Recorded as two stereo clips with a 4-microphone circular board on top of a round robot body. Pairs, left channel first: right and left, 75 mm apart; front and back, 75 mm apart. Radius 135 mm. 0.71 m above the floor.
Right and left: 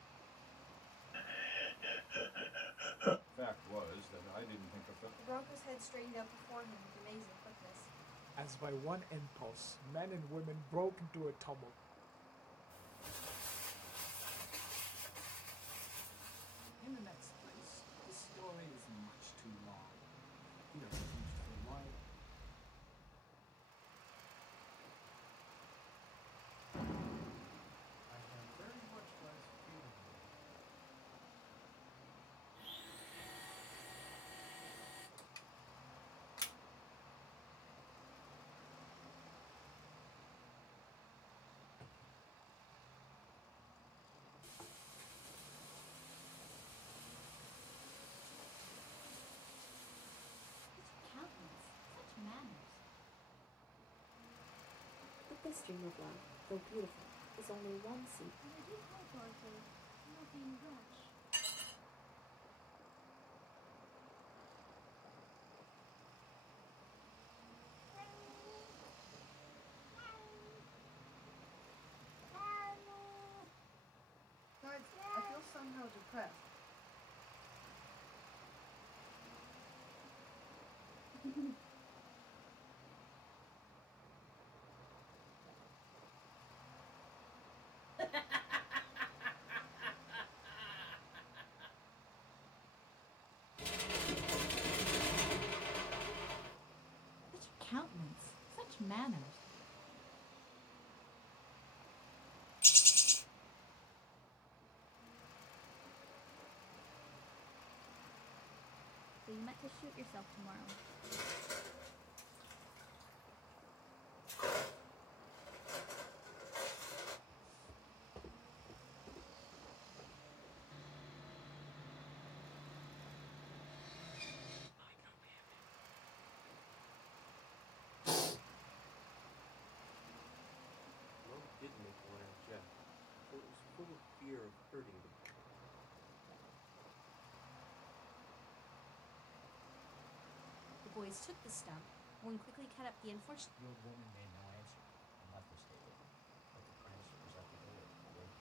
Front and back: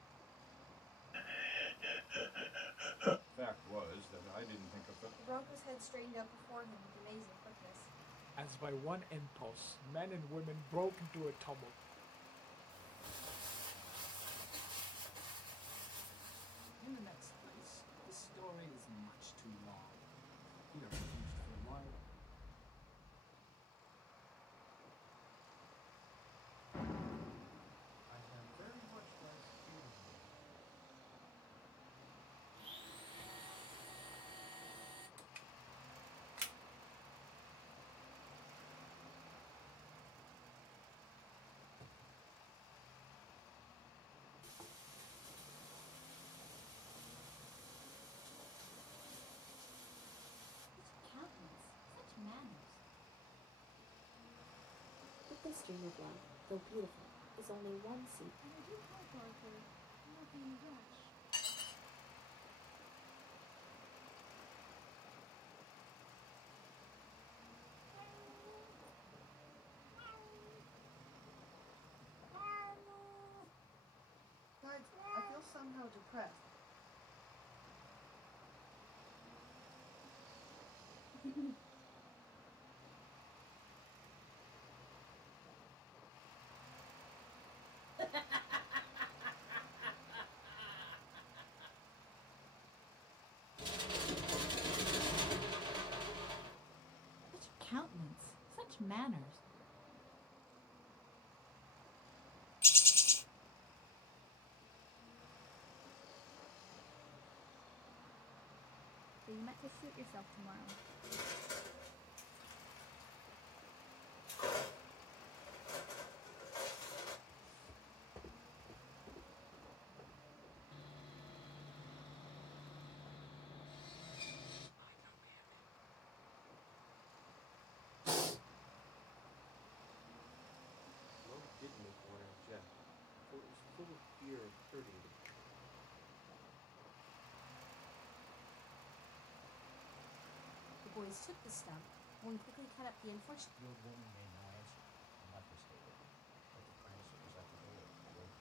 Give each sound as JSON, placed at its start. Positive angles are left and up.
{"t": 1.1, "sound": "laughter", "azimuth_deg": -115, "distance_m": 1.2}
{"t": 3.3, "sound": "a man speaking", "azimuth_deg": -120, "distance_m": 1.7}
{"t": 5.2, "sound": "a woman speaking", "azimuth_deg": -135, "distance_m": 2.5}
{"t": 8.4, "sound": "a man speaking", "azimuth_deg": 120, "distance_m": 0.7}
{"t": 12.7, "sound": "crumpling", "azimuth_deg": -165, "distance_m": 1.5}
{"t": 16.8, "sound": "a man speaking", "azimuth_deg": -35, "distance_m": 1.5}
{"t": 20.9, "sound": "an explosion", "azimuth_deg": -120, "distance_m": 1.6}
{"t": 26.7, "sound": "an explosion", "azimuth_deg": -60, "distance_m": 0.7}
{"t": 28.1, "sound": "a man speaking", "azimuth_deg": -130, "distance_m": 2.0}
{"t": 32.5, "sound": "a blender", "azimuth_deg": -175, "distance_m": 1.7}
{"t": 35.2, "sound": "crushing", "azimuth_deg": -115, "distance_m": 1.5}
{"t": 41.8, "sound": "a cupboard door", "azimuth_deg": 165, "distance_m": 1.0}
{"t": 44.4, "sound": "frying", "azimuth_deg": -145, "distance_m": 2.0}
{"t": 50.8, "sound": "a woman speaking", "azimuth_deg": -175, "distance_m": 1.9}
{"t": 55.3, "sound": "a woman speaking", "azimuth_deg": -145, "distance_m": 1.8}
{"t": 58.4, "sound": "a woman speaking", "azimuth_deg": -175, "distance_m": 2.0}
{"t": 61.3, "sound": "dishes clattering", "azimuth_deg": 25, "distance_m": 0.7}
{"t": 67.9, "sound": "a cat meowing", "azimuth_deg": -165, "distance_m": 2.0}
{"t": 74.6, "sound": "a woman speaking", "azimuth_deg": -170, "distance_m": 2.0}
{"t": 81.1, "sound": "a giggle", "azimuth_deg": -45, "distance_m": 1.2}
{"t": 88.0, "sound": "laughter", "azimuth_deg": -170, "distance_m": 2.0}
{"t": 93.6, "sound": "dishes clattering", "azimuth_deg": -160, "distance_m": 1.7}
{"t": 97.3, "sound": "a woman speaking", "azimuth_deg": -135, "distance_m": 0.9}
{"t": 102.6, "sound": "a bird", "azimuth_deg": -45, "distance_m": 0.5}
{"t": 109.3, "sound": "a woman speaking", "azimuth_deg": 160, "distance_m": 0.5}
{"t": 110.7, "sound": "cutlery clinking", "azimuth_deg": -40, "distance_m": 1.1}
{"t": 117.3, "sound": "footsteps", "azimuth_deg": 45, "distance_m": 0.9}
{"t": 120.7, "sound": "sawing", "azimuth_deg": -15, "distance_m": 0.5}
{"t": 124.8, "sound": "whispering", "azimuth_deg": 145, "distance_m": 0.9}
{"t": 128.1, "sound": "breathing", "azimuth_deg": -120, "distance_m": 1.5}
{"t": 131.2, "sound": "a man speaking", "azimuth_deg": -150, "distance_m": 2.0}
{"t": 135.2, "sound": "a finger snap", "azimuth_deg": -50, "distance_m": 0.8}
{"t": 140.8, "sound": "a woman speaking", "azimuth_deg": -5, "distance_m": 0.7}
{"t": 143.6, "sound": "a man speaking", "azimuth_deg": -135, "distance_m": 2.5}